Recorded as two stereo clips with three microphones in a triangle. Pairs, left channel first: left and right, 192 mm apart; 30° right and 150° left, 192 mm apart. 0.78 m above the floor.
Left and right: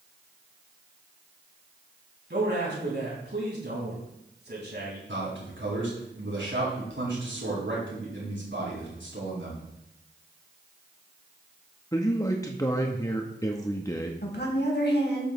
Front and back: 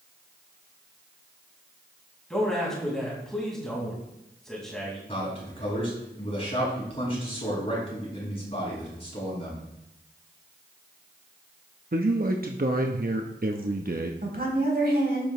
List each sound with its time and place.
2.3 s a man speaking: 115° right, 5 m
5.1 s a man speaking: 90° right, 6 m
11.9 s a man speaking: 155° left, 0.9 m
14.2 s a woman speaking: 115° left, 4 m